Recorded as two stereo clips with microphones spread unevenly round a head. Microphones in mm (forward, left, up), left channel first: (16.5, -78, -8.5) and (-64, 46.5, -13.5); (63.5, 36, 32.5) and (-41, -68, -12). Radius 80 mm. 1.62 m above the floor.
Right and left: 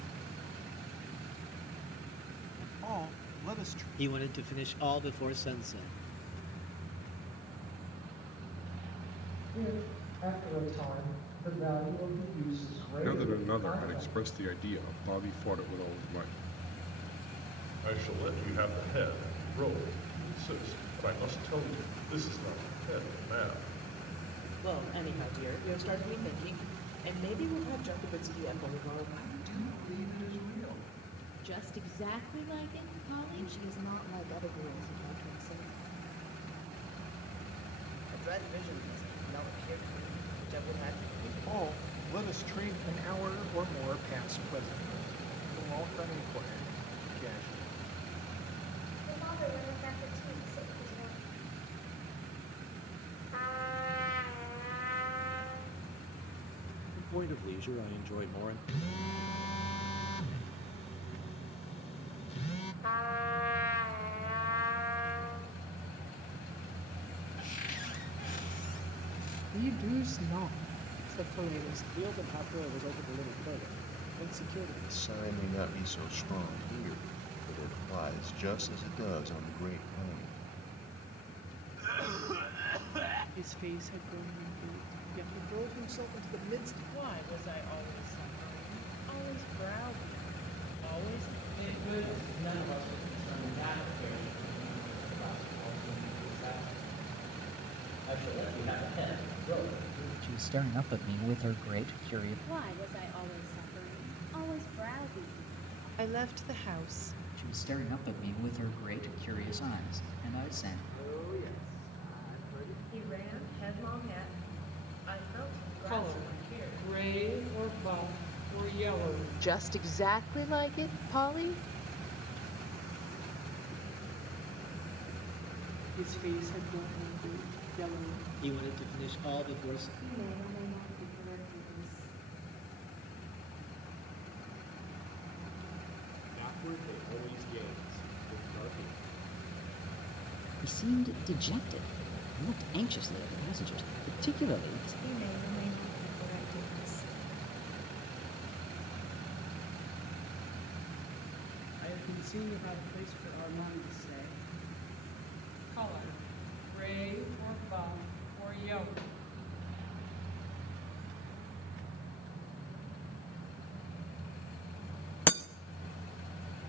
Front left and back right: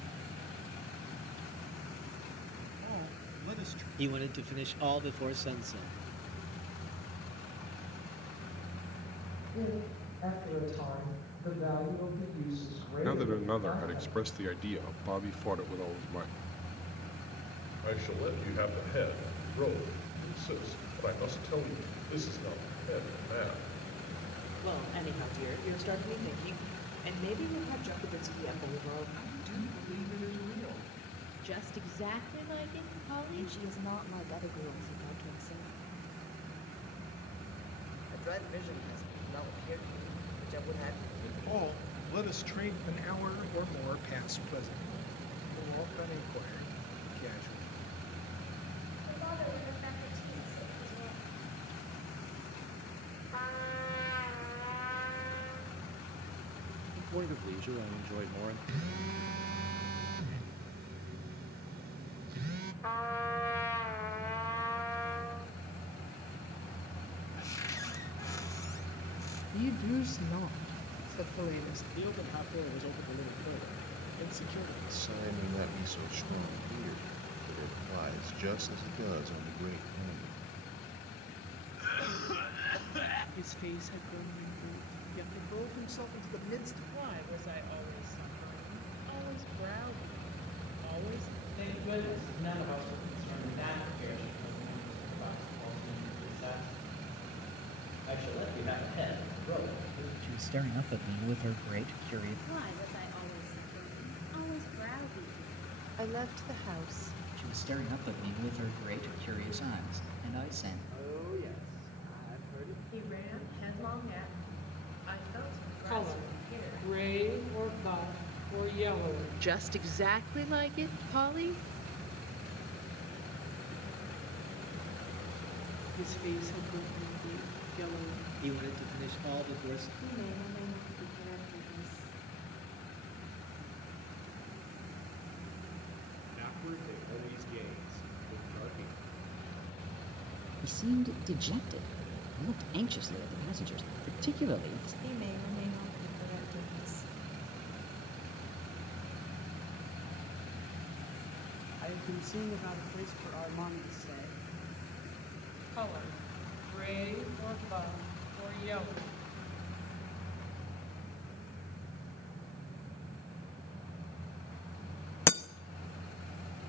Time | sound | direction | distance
2.6 | a man speaking | 160° right | 0.8 m
4.0 | a man speaking | 100° right | 0.6 m
9.5 | a woman speaking | 20° left | 8.5 m
13.0 | a man speaking | 45° right | 1.0 m
17.8 | a man speaking | 70° left | 5.5 m
24.6 | a woman speaking | straight ahead | 5.5 m
29.2 | a woman speaking | 35° right | 8.5 m
31.4 | a woman speaking | straight ahead | 2 m
33.4 | a woman speaking | 5° right | 1.6 m
38.1 | a man speaking | 75° left | 3 m
41.2 | a man speaking | 20° left | 1.4 m
42.8 | a man speaking | 40° left | 1.1 m
49.1 | a woman speaking | 15° left | 9 m
53.3 | a trumpet | 20° right | 6 m
57.0 | a man speaking | 100° right | 0.6 m
58.7 | a phone buzzing | 110° right | 0.9 m
62.8 | a trumpet | 25° right | 3 m
67.4 | a cupboard door | 20° right | 1.3 m
69.5 | a woman speaking | 50° left | 1.1 m
71.9 | a man speaking | 55° left | 0.8 m
74.9 | a man speaking | 95° right | 1.5 m
81.8 | a cough | 50° left | 1.4 m
83.3 | a woman speaking | 75° left | 0.6 m
85.3 | a woman speaking | 65° left | 2 m
86.9 | a woman speaking | 95° right | 1.7 m
91.6 | a woman speaking | 10° left | 8.5 m
98.1 | a man speaking | straight ahead | 8 m
100.2 | a man speaking | 175° right | 0.5 m
102.5 | a woman speaking | 40° left | 4 m
106.0 | a woman speaking | 150° left | 0.6 m
107.4 | a man speaking | 85° right | 3.5 m
110.9 | a woman speaking | 65° right | 5 m
112.9 | a woman speaking | 25° left | 7.5 m
115.8 | a woman speaking | 5° right | 5.5 m
119.4 | a woman speaking | 125° right | 0.6 m
126.0 | a woman speaking | 40° left | 4.5 m
128.4 | a man speaking | 100° right | 3.5 m
130.0 | a woman speaking | 55° left | 4.5 m
136.4 | a man speaking | 95° right | 4 m
140.6 | a man speaking | 70° right | 0.6 m
145.0 | a woman speaking | 85° right | 3.5 m
151.8 | a man speaking | 25° right | 2 m
155.7 | a woman speaking | 35° right | 8 m
159.0 | a snare drum | 65° right | 3.5 m
165.3 | breaking glass | 10° left | 1.0 m